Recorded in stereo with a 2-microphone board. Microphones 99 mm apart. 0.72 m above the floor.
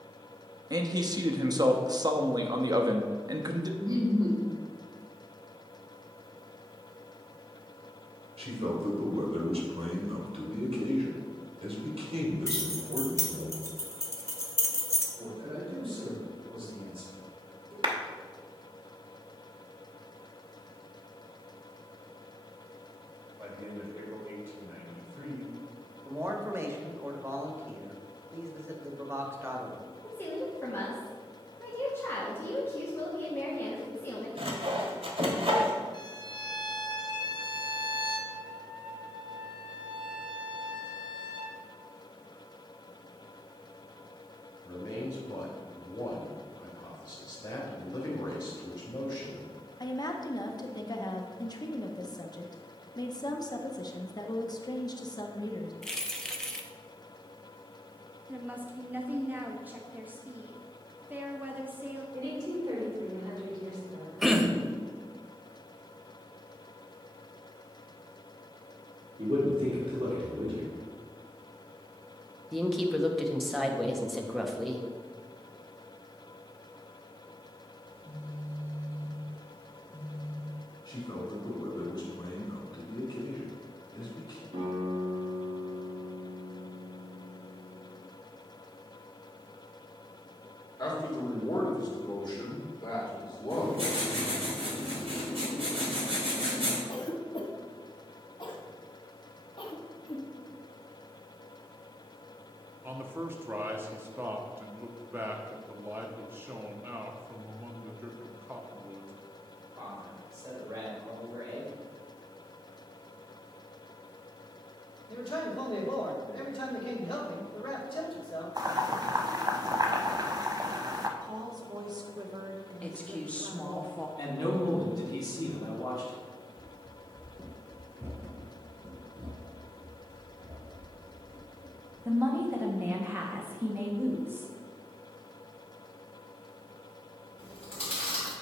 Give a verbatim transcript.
And he seated himself solemnly on the oven and continued. She felt that the weather was playing up to the occasion, as became this important moment. What did I do, sir? Was the answer. By the end of April eighteen ninety-three. For more information or to volunteer, please visit LibriVox dot org. Concealment from us? My dear child, do you accuse Willoughby and Marianne of concealment? Remains but one hypothesis, that of the living race to which notion. I am apt enough to think I have, in treating of this subject, made some suppositions that will look strange to some readers. There must be nothing now to check their speed. Fair weather sailed in eighteen thirty-three, a hundred years ago. You wouldn't think of looking, would you? The innkeeper looked at him sideways and said gruffly, She felt that the weather was playing up to the occasion, as became. After the reward of his devotion, that is love. On the first rise, he stopped and looked back at the light that shone out from among the dripping cottonwoods. Ah, said the rat all over egg. They were trying to pull me aboard, but every time they came to help me, the raft tipped itself. Paul's voice quivered. Excuse small fault. And no moment did he see when I watched him. The money that a man has, he may lose.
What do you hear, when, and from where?
0.7 s a man speaking: 40° right (ahead or behind), 0.7 m
3.8 s laughter: 40° right (ahead or behind), 1.1 m
8.4 s a man speaking: 75° right (ahead or behind), 2 m
12.5 s keys jangling: 30° left (ahead or behind), 0.8 m
15.2 s a man speaking: 55° right (ahead or behind), 2.5 m
17.8 s a clap: 55° right (ahead or behind), 0.9 m
23.4 s a man speaking: 25° right (ahead or behind), 2.5 m
26.1 s a man speaking: 25° right (ahead or behind), 1.0 m
30.0 s a woman speaking: 25° left (ahead or behind), 1.1 m
34.4 s sawing: 65° right (ahead or behind), 1.1 m
35.9 s a violin: 45° left (ahead or behind), 0.8 m
38.3 s a trumpet: 60° right (ahead or behind), 2.5 m
44.6 s a man speaking: 50° left (ahead or behind), 2.5 m
49.8 s a woman speaking: 40° left (ahead or behind), 0.7 m
55.8 s keys jangling: 5° left (ahead or behind), 0.6 m
58.3 s a woman speaking: 15° right (ahead or behind), 0.7 m
62.1 s a woman speaking: 35° right (ahead or behind), 3 m
64.2 s throat clearing: 5° right (ahead or behind), 0.7 m
69.2 s a man speaking: 60° right (ahead or behind), 1.7 m
72.5 s a woman speaking: centre (ahead or behind), 0.8 m
77.9 s a phone buzzing: 15° right (ahead or behind), 1.2 m
80.8 s a man speaking: 40° left (ahead or behind), 2 m
84.5 s a guitar: 60° right (ahead or behind), 2 m
90.8 s a man speaking: 45° left (ahead or behind), 1.9 m
93.5 s writing: 70° right (ahead or behind), 2.5 m
96.9 s a cough: 55° left (ahead or behind), 1.2 m
102.8 s a man speaking: 20° right (ahead or behind), 0.9 m
109.8 s a man speaking: 30° right (ahead or behind), 3 m
115.1 s a man speaking: 60° left (ahead or behind), 2 m
118.6 s boiling: 40° right (ahead or behind), 0.7 m
121.2 s a woman speaking: 40° right (ahead or behind), 1.1 m
122.8 s a woman speaking: 15° left (ahead or behind), 0.6 m
124.2 s a man speaking: 40° left (ahead or behind), 1.5 m
126.6 s running footsteps: 30° left (ahead or behind), 0.9 m; by 131.9 s 70° right (ahead or behind), 2.5 m
132.1 s a woman speaking: 20° right (ahead or behind), 0.9 m
137.4 s chewing: 75° left (ahead or behind), 2.0 m